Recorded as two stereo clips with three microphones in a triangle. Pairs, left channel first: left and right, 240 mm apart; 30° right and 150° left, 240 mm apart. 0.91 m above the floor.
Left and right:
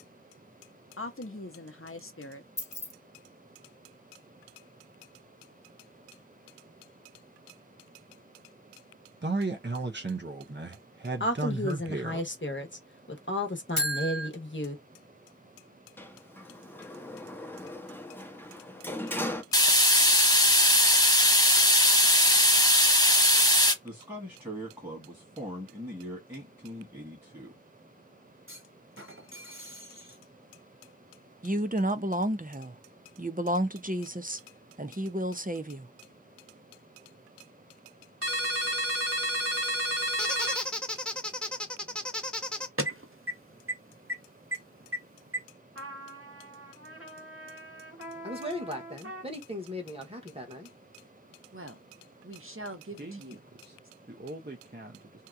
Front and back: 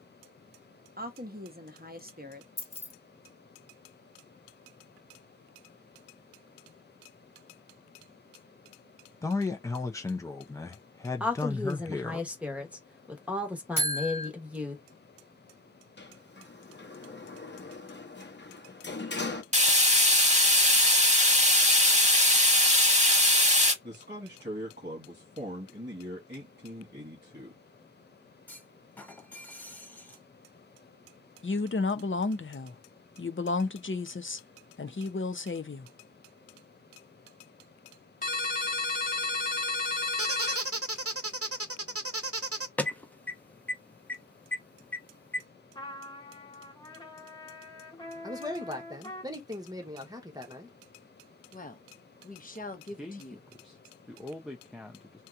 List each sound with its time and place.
1.0 s a woman speaking: 105° left, 0.7 m
2.6 s keys jangling: 30° left, 0.7 m
9.2 s a man speaking: 105° right, 0.5 m
11.2 s a woman speaking: 65° left, 0.9 m
13.8 s a buzzer: 80° right, 1.6 m
16.0 s a sliding door: 10° left, 0.6 m
19.5 s frying: 145° left, 0.8 m
23.8 s a man speaking: 160° right, 1.3 m
28.5 s a clunk: 115° right, 1.5 m
31.4 s a woman speaking: 40° right, 0.6 m
38.2 s a ringtone: 85° right, 1.6 m
40.2 s a squeak: 175° left, 0.6 m
42.8 s an alarm: 115° right, 0.7 m
45.8 s a trumpet: 105° right, 1.2 m
48.2 s a man speaking: 145° right, 1.2 m
51.5 s a woman speaking: 80° right, 0.9 m
52.9 s a man speaking: 120° right, 0.6 m